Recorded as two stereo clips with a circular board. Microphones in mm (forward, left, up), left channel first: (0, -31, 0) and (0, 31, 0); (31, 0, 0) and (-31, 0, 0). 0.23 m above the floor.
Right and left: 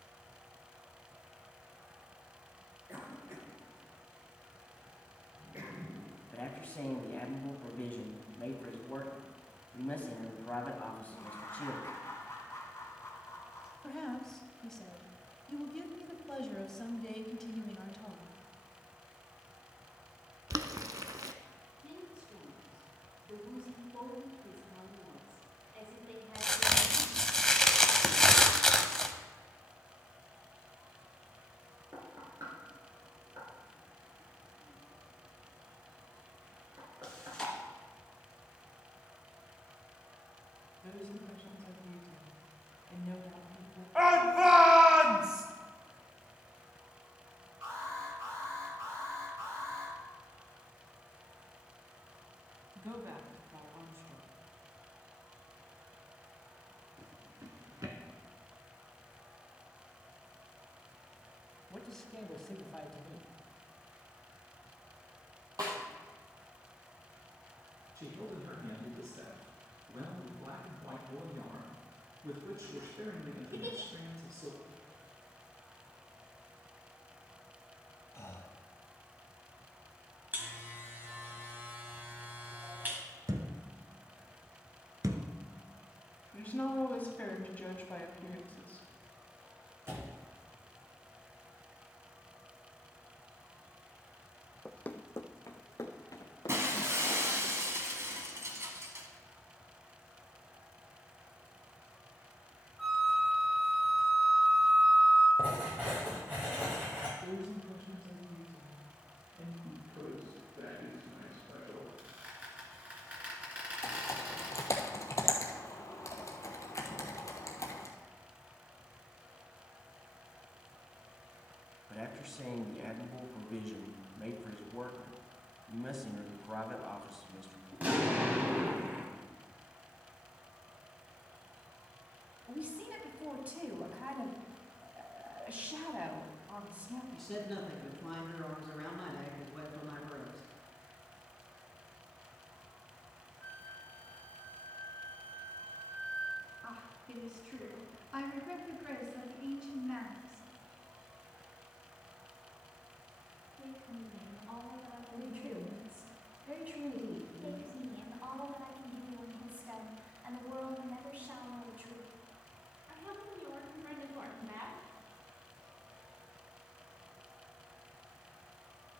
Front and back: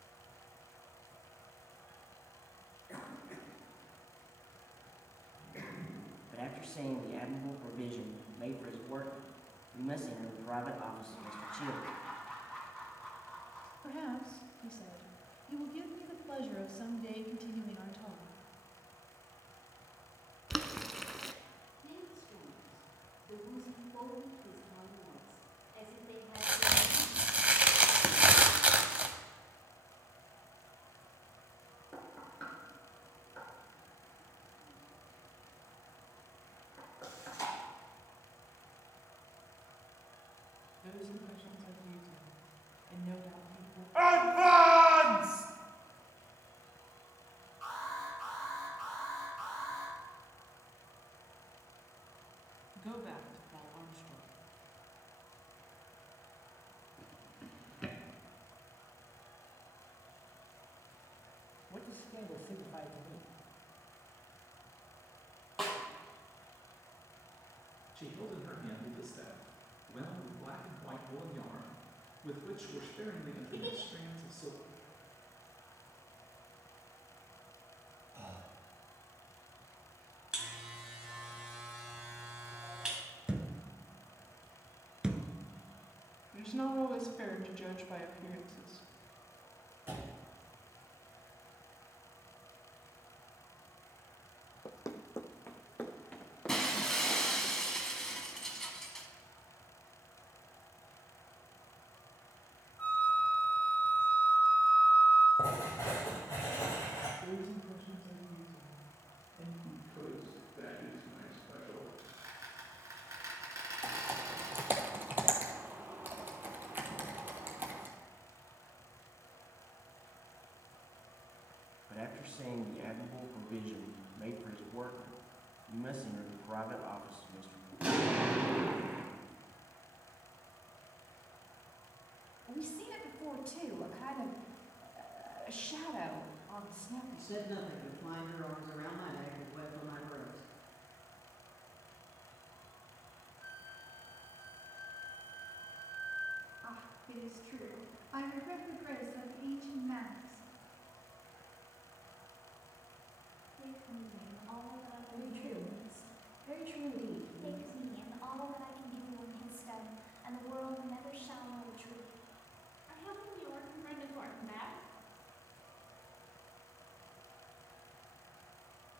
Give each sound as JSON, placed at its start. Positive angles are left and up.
{"t": 2.9, "sound": "a cough", "azimuth_deg": 50, "distance_m": 3.0}
{"t": 6.3, "sound": "a man speaking", "azimuth_deg": -60, "distance_m": 1.3}
{"t": 11.1, "sound": "laughter", "azimuth_deg": -70, "distance_m": 2.5}
{"t": 13.8, "sound": "a woman speaking", "azimuth_deg": -25, "distance_m": 1.0}
{"t": 20.5, "sound": "boiling", "azimuth_deg": 85, "distance_m": 0.5}
{"t": 21.8, "sound": "a woman speaking", "azimuth_deg": 20, "distance_m": 3.0}
{"t": 26.4, "sound": "a crack", "azimuth_deg": -160, "distance_m": 0.7}
{"t": 31.9, "sound": "knocking", "azimuth_deg": 75, "distance_m": 3.0}
{"t": 37.0, "sound": "chewing", "azimuth_deg": -10, "distance_m": 2.0}
{"t": 40.8, "sound": "a woman speaking", "azimuth_deg": -65, "distance_m": 1.5}
{"t": 44.0, "sound": "a shout", "azimuth_deg": 140, "distance_m": 0.9}
{"t": 47.6, "sound": "an alarm", "azimuth_deg": 85, "distance_m": 4.5}
{"t": 52.8, "sound": "a woman speaking", "azimuth_deg": 100, "distance_m": 1.2}
{"t": 57.0, "sound": "a drawer", "azimuth_deg": 80, "distance_m": 1.1}
{"t": 61.7, "sound": "a man speaking", "azimuth_deg": -15, "distance_m": 1.1}
{"t": 65.6, "sound": "a snare drum", "azimuth_deg": 85, "distance_m": 3.0}
{"t": 68.0, "sound": "a man speaking", "azimuth_deg": 80, "distance_m": 3.0}
{"t": 73.5, "sound": "a giggle", "azimuth_deg": 130, "distance_m": 1.1}
{"t": 78.1, "sound": "breathing", "azimuth_deg": -135, "distance_m": 0.9}
{"t": 80.3, "sound": "a buzzer", "azimuth_deg": 110, "distance_m": 1.7}
{"t": 83.3, "sound": "a thud", "azimuth_deg": 105, "distance_m": 0.8}
{"t": 86.3, "sound": "a woman speaking", "azimuth_deg": -70, "distance_m": 1.3}
{"t": 89.9, "sound": "a door slam", "azimuth_deg": 130, "distance_m": 2.5}
{"t": 94.7, "sound": "running footsteps", "azimuth_deg": -10, "distance_m": 0.6}
{"t": 96.5, "sound": "breaking glass", "azimuth_deg": 80, "distance_m": 1.1}
{"t": 102.8, "sound": "a flute", "azimuth_deg": -5, "distance_m": 1.4}
{"t": 105.4, "sound": "writing", "azimuth_deg": 25, "distance_m": 3.5}
{"t": 107.2, "sound": "a woman speaking", "azimuth_deg": 120, "distance_m": 3.5}
{"t": 109.6, "sound": "a man speaking", "azimuth_deg": 85, "distance_m": 3.5}
{"t": 112.0, "sound": "a squeak", "azimuth_deg": 155, "distance_m": 2.5}
{"t": 113.8, "sound": "typing on a keyboard", "azimuth_deg": -125, "distance_m": 1.0}
{"t": 116.9, "sound": "knocking", "azimuth_deg": 85, "distance_m": 2.0}
{"t": 121.9, "sound": "a man speaking", "azimuth_deg": 165, "distance_m": 1.0}
{"t": 127.7, "sound": "an explosion", "azimuth_deg": 130, "distance_m": 1.4}
{"t": 132.5, "sound": "a woman speaking", "azimuth_deg": 50, "distance_m": 1.5}
{"t": 137.1, "sound": "a man speaking", "azimuth_deg": -5, "distance_m": 3.0}
{"t": 143.4, "sound": "a flute", "azimuth_deg": -40, "distance_m": 0.6}
{"t": 146.6, "sound": "a woman speaking", "azimuth_deg": 160, "distance_m": 2.5}
{"t": 153.6, "sound": "a woman speaking", "azimuth_deg": 150, "distance_m": 3.0}
{"t": 155.1, "sound": "a woman speaking", "azimuth_deg": 145, "distance_m": 1.7}
{"t": 157.4, "sound": "a woman speaking", "azimuth_deg": 40, "distance_m": 1.9}
{"t": 162.9, "sound": "a woman speaking", "azimuth_deg": 50, "distance_m": 2.5}